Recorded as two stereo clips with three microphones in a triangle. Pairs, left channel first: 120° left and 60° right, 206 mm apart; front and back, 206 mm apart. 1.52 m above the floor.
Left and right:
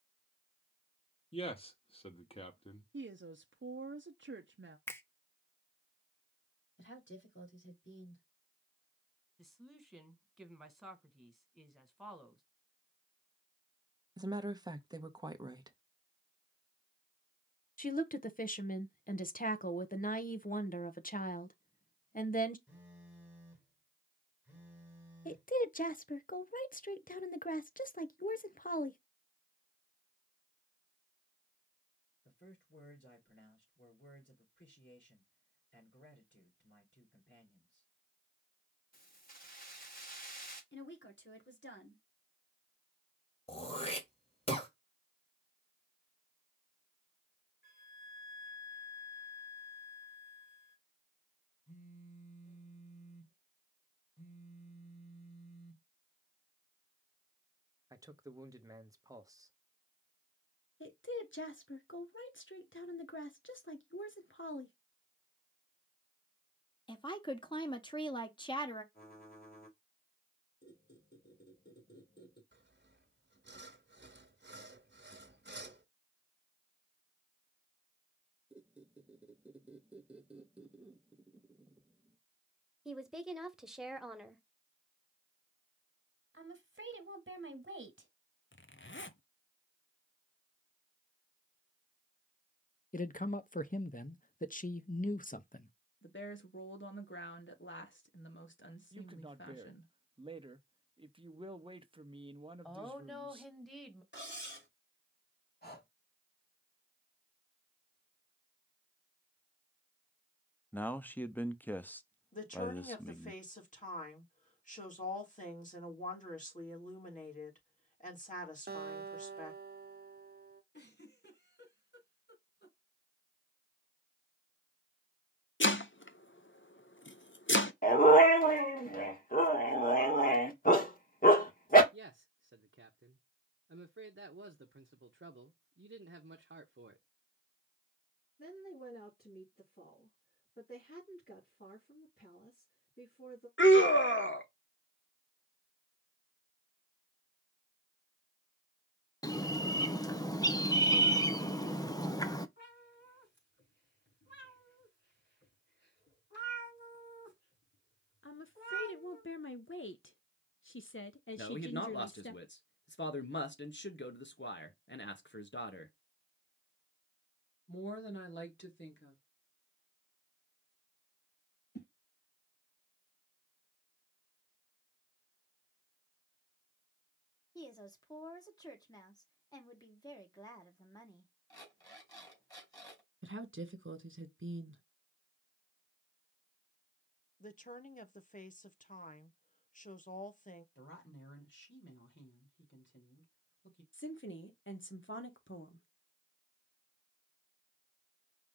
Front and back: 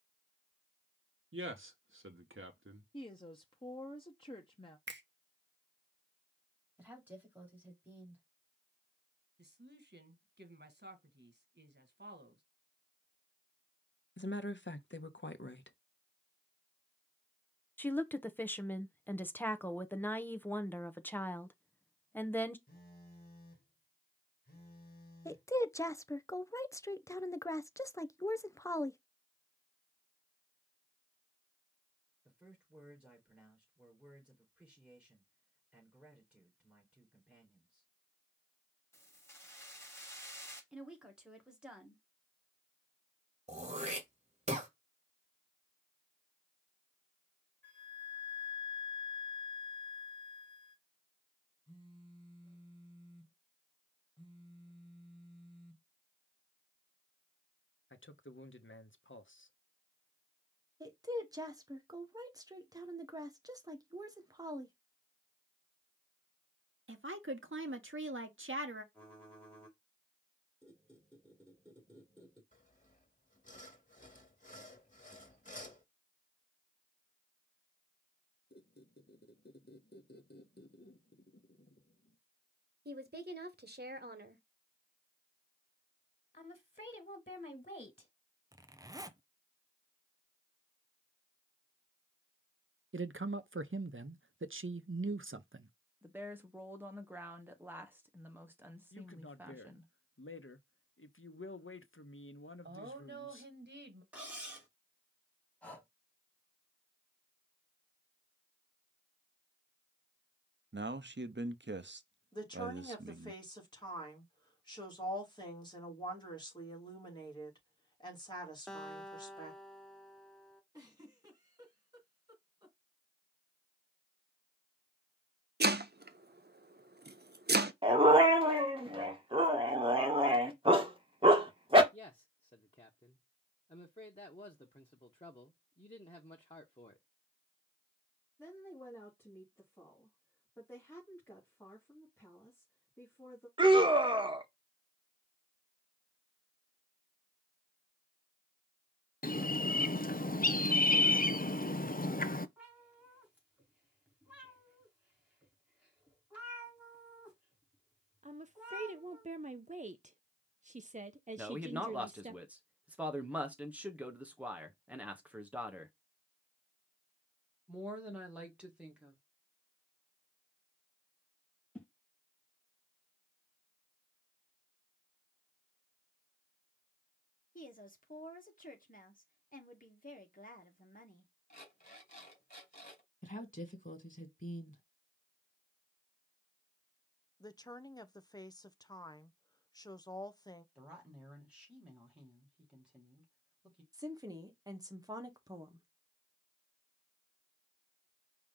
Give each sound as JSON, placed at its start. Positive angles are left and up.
{"t": 1.3, "sound": "a man speaking", "azimuth_deg": -175, "distance_m": 0.9}
{"t": 2.9, "sound": "a woman speaking", "azimuth_deg": -60, "distance_m": 0.6}
{"t": 4.9, "sound": "a finger snap", "azimuth_deg": -160, "distance_m": 0.7}
{"t": 6.8, "sound": "a woman speaking", "azimuth_deg": 100, "distance_m": 3.0}
{"t": 9.4, "sound": "a man speaking", "azimuth_deg": -150, "distance_m": 1.4}
{"t": 14.2, "sound": "a woman speaking", "azimuth_deg": 5, "distance_m": 0.9}
{"t": 17.8, "sound": "a woman speaking", "azimuth_deg": 80, "distance_m": 0.8}
{"t": 22.7, "sound": "a phone buzzing", "azimuth_deg": 20, "distance_m": 1.7}
{"t": 25.2, "sound": "a woman speaking", "azimuth_deg": 75, "distance_m": 0.6}
{"t": 32.2, "sound": "a man speaking", "azimuth_deg": 100, "distance_m": 3.5}
{"t": 38.9, "sound": "keys jangling", "azimuth_deg": 75, "distance_m": 2.5}
{"t": 40.7, "sound": "a woman speaking", "azimuth_deg": 95, "distance_m": 2.0}
{"t": 43.5, "sound": "throat clearing", "azimuth_deg": 160, "distance_m": 1.6}
{"t": 47.6, "sound": "a flute", "azimuth_deg": 85, "distance_m": 2.5}
{"t": 51.7, "sound": "a phone buzzing", "azimuth_deg": 65, "distance_m": 1.7}
{"t": 57.9, "sound": "a man speaking", "azimuth_deg": 10, "distance_m": 0.9}
{"t": 60.8, "sound": "a woman speaking", "azimuth_deg": 110, "distance_m": 1.4}
{"t": 66.9, "sound": "a woman speaking", "azimuth_deg": -170, "distance_m": 0.9}
{"t": 68.9, "sound": "typing on a keyboard", "azimuth_deg": 85, "distance_m": 3.5}
{"t": 70.6, "sound": "a squeak", "azimuth_deg": 85, "distance_m": 3.5}
{"t": 72.5, "sound": "sawing", "azimuth_deg": -45, "distance_m": 1.5}
{"t": 78.5, "sound": "a squeak", "azimuth_deg": 25, "distance_m": 0.9}
{"t": 82.8, "sound": "a woman speaking", "azimuth_deg": -150, "distance_m": 1.1}
{"t": 86.3, "sound": "a woman speaking", "azimuth_deg": -40, "distance_m": 1.5}
{"t": 88.5, "sound": "a zipper", "azimuth_deg": 105, "distance_m": 0.7}
{"t": 92.9, "sound": "a man speaking", "azimuth_deg": 170, "distance_m": 0.6}
{"t": 96.0, "sound": "a woman speaking", "azimuth_deg": 100, "distance_m": 1.5}
{"t": 98.9, "sound": "a man speaking", "azimuth_deg": 0, "distance_m": 0.8}
{"t": 102.7, "sound": "a woman speaking", "azimuth_deg": -150, "distance_m": 1.3}
{"t": 104.1, "sound": "cutlery clinking", "azimuth_deg": 95, "distance_m": 2.5}
{"t": 105.6, "sound": "breathing", "azimuth_deg": 85, "distance_m": 2.0}
{"t": 110.7, "sound": "a man speaking", "azimuth_deg": -160, "distance_m": 0.6}
{"t": 112.3, "sound": "a woman speaking", "azimuth_deg": 70, "distance_m": 2.5}
{"t": 118.7, "sound": "a guitar", "azimuth_deg": -85, "distance_m": 0.7}
{"t": 120.7, "sound": "a giggle", "azimuth_deg": 110, "distance_m": 2.5}
{"t": 125.6, "sound": "chopping", "azimuth_deg": 140, "distance_m": 0.7}
{"t": 127.8, "sound": "a dog barking", "azimuth_deg": 130, "distance_m": 1.4}
{"t": 131.9, "sound": "a man speaking", "azimuth_deg": -55, "distance_m": 0.8}
{"t": 138.4, "sound": "a woman speaking", "azimuth_deg": 80, "distance_m": 2.5}
{"t": 143.6, "sound": "a scream", "azimuth_deg": 115, "distance_m": 1.3}
{"t": 149.2, "sound": "a bird", "azimuth_deg": 50, "distance_m": 0.6}
{"t": 152.6, "sound": "a cat meowing", "azimuth_deg": 100, "distance_m": 3.5}
{"t": 158.2, "sound": "a woman speaking", "azimuth_deg": 125, "distance_m": 0.6}
{"t": 161.4, "sound": "a man speaking", "azimuth_deg": 95, "distance_m": 1.0}
{"t": 167.7, "sound": "a woman speaking", "azimuth_deg": 95, "distance_m": 2.0}
{"t": 171.8, "sound": "a whoosh", "azimuth_deg": 85, "distance_m": 1.7}
{"t": 177.6, "sound": "a woman speaking", "azimuth_deg": 50, "distance_m": 1.5}
{"t": 181.5, "sound": "an alarm clock", "azimuth_deg": 50, "distance_m": 2.5}
{"t": 183.2, "sound": "a woman speaking", "azimuth_deg": -50, "distance_m": 1.5}
{"t": 187.4, "sound": "a woman speaking", "azimuth_deg": 75, "distance_m": 0.6}
{"t": 190.8, "sound": "a woman speaking", "azimuth_deg": 95, "distance_m": 3.0}
{"t": 193.9, "sound": "a woman speaking", "azimuth_deg": 110, "distance_m": 1.4}